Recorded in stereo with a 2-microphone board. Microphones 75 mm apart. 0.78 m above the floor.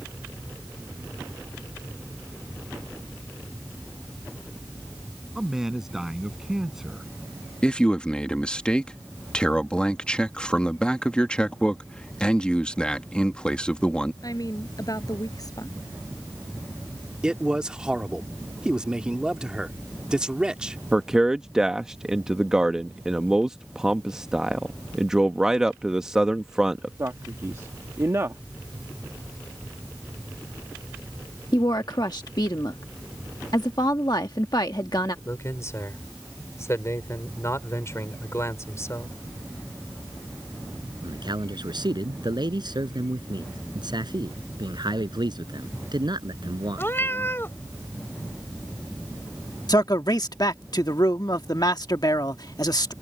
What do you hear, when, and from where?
5.3 s a man speaking: 5° right (ahead or behind)
7.6 s a man speaking: 10° left (ahead or behind)
14.2 s a woman speaking: 50° left (ahead or behind)
17.2 s a man speaking: 10° right (ahead or behind)
20.9 s a man speaking: 10° right (ahead or behind)
27.0 s a man speaking: 40° right (ahead or behind)
31.5 s a woman speaking: 60° left (ahead or behind)
35.2 s a man speaking: 35° left (ahead or behind)
41.0 s a man speaking: 65° right (ahead or behind)
46.8 s a cat meowing: 30° left (ahead or behind)
49.7 s a man speaking: 60° left (ahead or behind)